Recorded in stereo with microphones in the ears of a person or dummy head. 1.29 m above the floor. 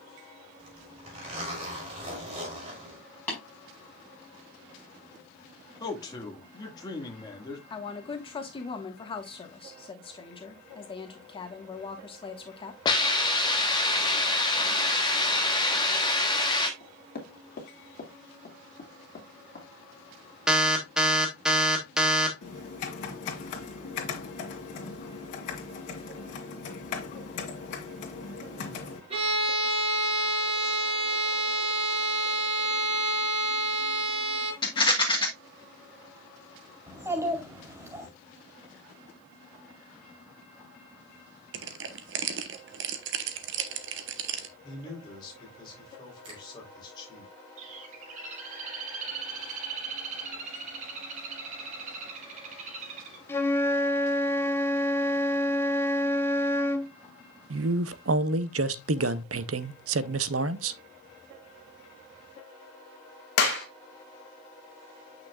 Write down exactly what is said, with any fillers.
Oh, two. You're dreaming, man. There's... I want a good, trusty woman for house service, said the stranger, as they entered the cabin where Walker's slaves were kept. He knew this because he felt her suck his cheek. You've only just begun painting, said Miss Lawrence.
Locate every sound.
0.6 s a zipper: 35° right (ahead or behind), 5 m
3.3 s tapping: 5° left (ahead or behind), 5 m
5.8 s a man speaking: 20° left (ahead or behind), 1.8 m
7.7 s a woman speaking: 25° left (ahead or behind), 1.4 m
12.8 s a hiss: 25° left (ahead or behind), 1.2 m
16.8 s knocking: 50° left (ahead or behind), 2 m
20.5 s an alarm: 5° right (ahead or behind), 1.3 m
22.4 s typing on a keyboard: 50° left (ahead or behind), 2 m
29.1 s a violin: 35° right (ahead or behind), 4 m
34.6 s a rattle: 25° left (ahead or behind), 1.6 m
36.9 s a child speaking: 15° right (ahead or behind), 2 m
41.5 s crushing: 65° right (ahead or behind), 1.0 m
44.6 s a man speaking: 25° left (ahead or behind), 3.5 m
46.2 s a finger snap: 30° right (ahead or behind), 4.5 m
47.6 s a bird: 45° right (ahead or behind), 2 m
53.3 s a flute: 5° left (ahead or behind), 0.7 m
57.5 s a man speaking: 75° right (ahead or behind), 0.6 m
63.4 s a clap: 65° left (ahead or behind), 1.2 m